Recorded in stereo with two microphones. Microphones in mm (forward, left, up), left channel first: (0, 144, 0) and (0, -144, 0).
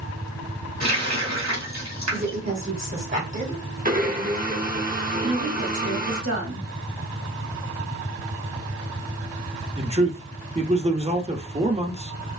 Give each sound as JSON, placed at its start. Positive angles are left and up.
{"t": 0.8, "sound": "a running tap", "side_deg": -70, "distance_m": 2.5}
{"t": 2.1, "sound": "a woman speaking", "side_deg": -40, "distance_m": 1.8}
{"t": 3.9, "sound": "a blender", "side_deg": -30, "distance_m": 0.7}
{"t": 5.2, "sound": "a woman speaking", "side_deg": -55, "distance_m": 2.0}
{"t": 9.8, "sound": "a man speaking", "side_deg": -25, "distance_m": 0.8}